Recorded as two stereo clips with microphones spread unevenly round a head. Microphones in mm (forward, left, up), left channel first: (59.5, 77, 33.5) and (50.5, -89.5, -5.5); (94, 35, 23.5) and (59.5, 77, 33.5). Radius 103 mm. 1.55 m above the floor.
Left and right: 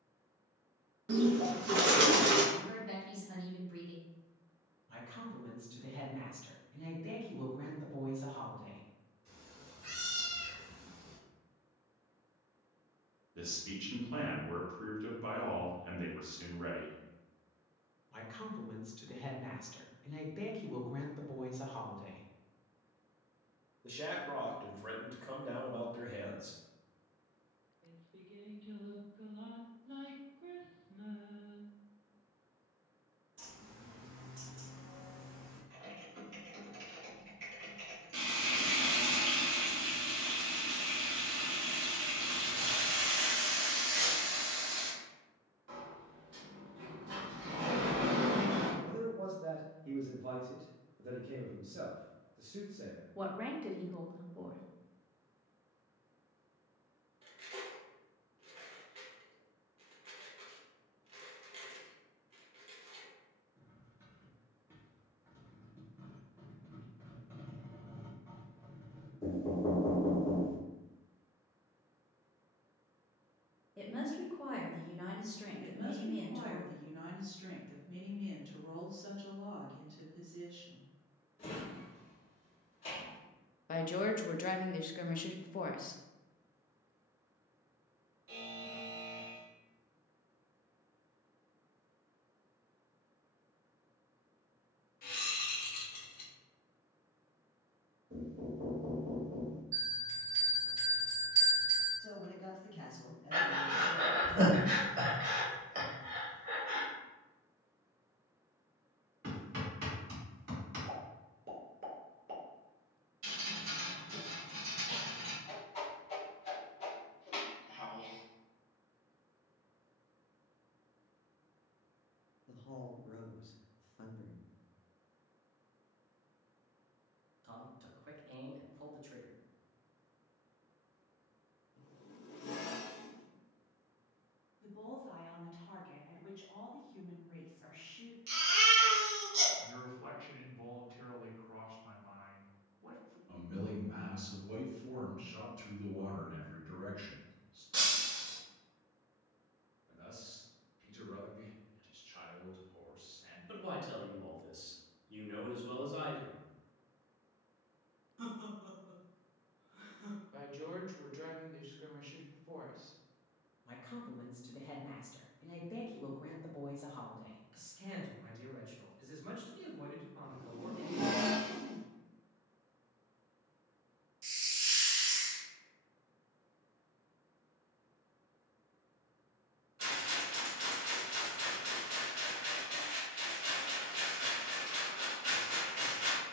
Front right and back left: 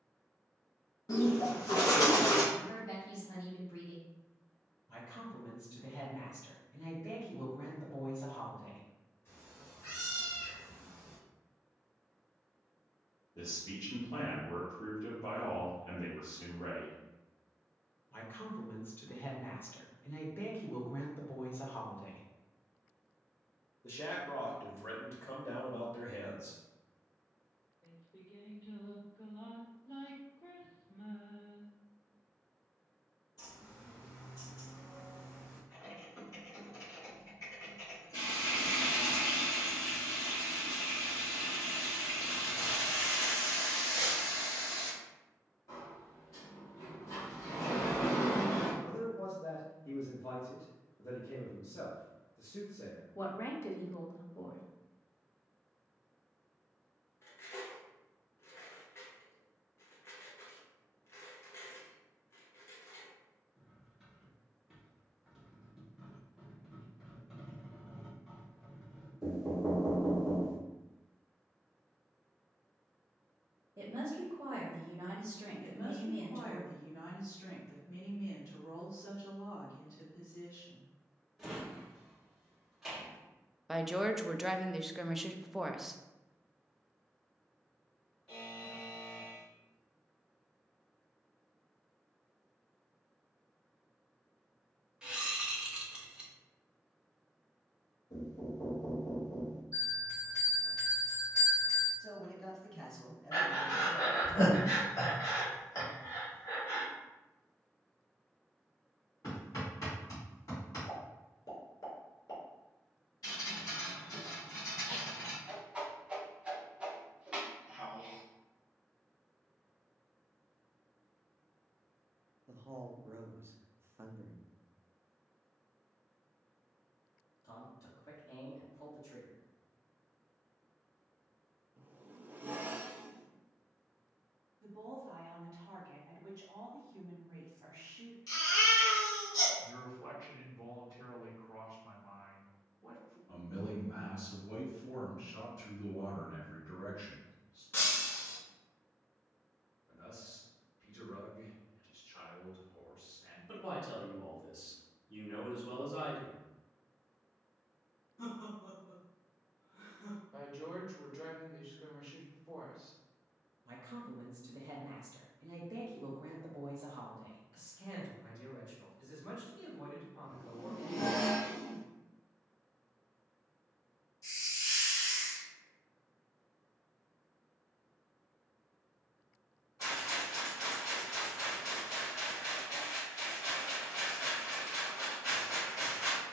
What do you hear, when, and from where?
1.1 s a bird: 75° right, 0.6 m
2.5 s a woman speaking: 70° right, 1.7 m
4.9 s a woman speaking: 115° right, 1.8 m
9.2 s a cat meowing: 60° right, 1.5 m
13.3 s a man speaking: 105° right, 0.9 m
18.1 s a woman speaking: 5° left, 1.0 m
23.8 s a man speaking: 20° right, 1.0 m
27.8 s singing: 95° right, 1.7 m
33.4 s a bird: 90° right, 1.9 m
35.7 s typing on a keyboard: 90° right, 1.3 m
38.1 s frying: 115° right, 0.6 m
43.9 s tearing paper: 105° right, 1.7 m
45.7 s a sliding door: 95° right, 0.9 m
48.8 s a man speaking: 65° right, 0.6 m
53.1 s a woman speaking: 5° right, 0.7 m
57.2 s cutlery clinking: 40° right, 0.7 m
63.6 s cutlery clinking: 175° left, 0.6 m
69.2 s knocking: 80° left, 0.8 m
73.8 s a woman speaking: 170° left, 0.5 m
75.6 s a woman speaking: 85° right, 1.5 m
81.4 s a drawer: 50° left, 1.5 m
83.7 s a woman speaking: 40° left, 0.5 m
88.3 s a buzzer: 140° right, 0.8 m
95.0 s a whoosh: 55° left, 1.0 m
98.1 s knocking: 50° right, 1.2 m
99.7 s a bell: 115° right, 1.9 m
102.0 s a man speaking: 35° left, 1.7 m
103.3 s breathing: 60° right, 1.3 m
109.2 s hammering: 85° right, 1.9 m
110.9 s a pop: 55° right, 1.1 m
113.2 s dripping: 100° right, 2.0 m
115.5 s a whoosh: 75° left, 0.9 m
122.5 s a man speaking: 80° left, 0.6 m
127.4 s a man speaking: 95° right, 0.9 m
131.8 s a zipper: 65° left, 0.5 m
134.6 s a woman speaking: 130° left, 0.7 m
138.3 s a baby crying: 65° right, 1.2 m
139.6 s a man speaking: 105° right, 1.1 m
143.3 s a man speaking: 70° right, 1.6 m
147.7 s breaking glass: 35° right, 1.0 m
149.9 s a man speaking: 110° right, 1.3 m
153.5 s a man speaking: 130° right, 1.3 m
158.2 s laughter: 110° right, 0.8 m
160.3 s a woman speaking: 140° right, 0.6 m
163.7 s a woman speaking: 165° left, 0.5 m
167.5 s a man speaking: 110° right, 1.7 m
170.2 s a zipper: 50° right, 0.8 m
174.2 s a hiss: 95° right, 0.6 m
179.8 s a rattle: 115° right, 2.0 m